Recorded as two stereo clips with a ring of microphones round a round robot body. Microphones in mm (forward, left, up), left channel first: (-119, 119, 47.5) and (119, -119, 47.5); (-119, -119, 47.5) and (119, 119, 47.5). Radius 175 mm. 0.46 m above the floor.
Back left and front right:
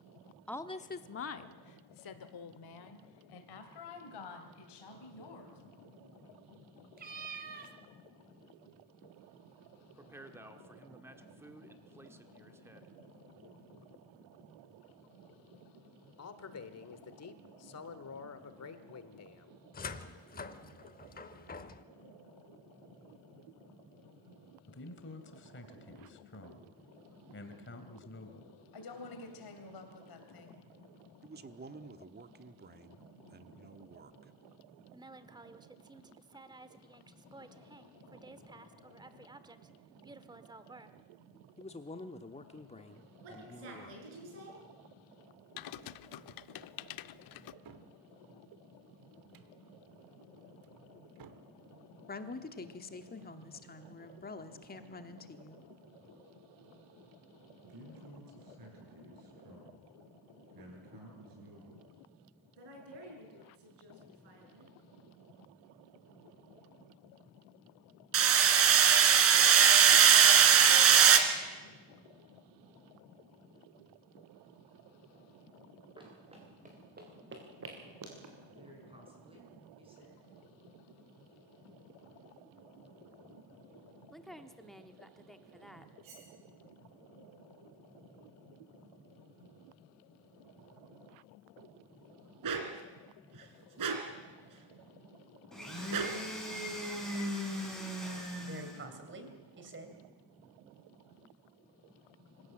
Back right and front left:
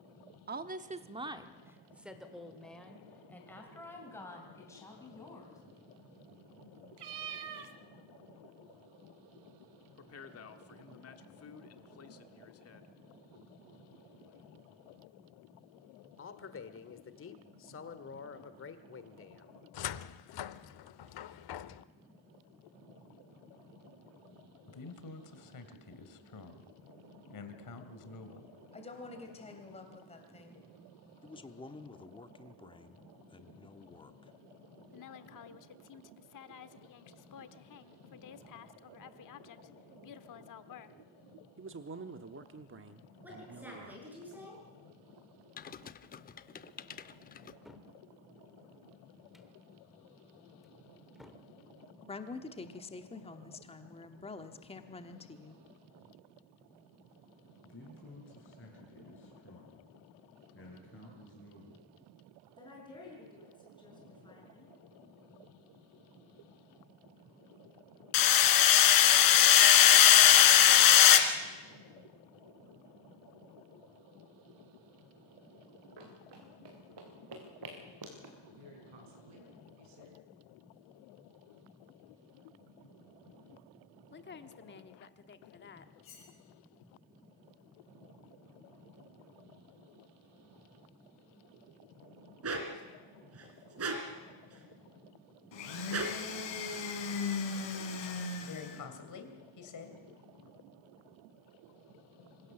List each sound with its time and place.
0.5 s a woman speaking: 50° left, 0.8 m; by 5.6 s 145° left, 3.5 m
7.0 s a cat meowing: 20° left, 1.4 m
9.9 s a man speaking: 125° right, 1.6 m
16.2 s a man speaking: 175° left, 1.3 m
19.7 s a cupboard door: 160° right, 0.7 m
24.7 s a man speaking: 170° right, 2 m
28.7 s a woman speaking: 155° left, 3.5 m
31.2 s a man speaking: 75° right, 1.0 m
34.9 s a woman speaking: 120° right, 1.2 m
41.6 s a man speaking: 75° left, 0.8 m
43.2 s a woman speaking: 40° right, 8 m
45.6 s typing on a keyboard: 160° left, 0.6 m
47.6 s a cupboard door: 45° right, 1.2 m
52.1 s a woman speaking: 170° left, 1.2 m
57.6 s a man speaking: 80° right, 9 m
62.6 s a woman speaking: 55° right, 6.5 m
68.1 s hammering: 100° right, 2.0 m
76.0 s running footsteps: 35° left, 6 m; by 78.3 s straight ahead, 4.5 m
78.5 s a woman speaking: 30° left, 5 m
84.1 s a woman speaking: 135° right, 1.1 m
86.0 s cutlery clinking: 80° right, 9 m
92.4 s a dog barking: 5° right, 2.5 m
95.5 s a blender: 135° right, 4 m
98.4 s a woman speaking: 100° right, 3 m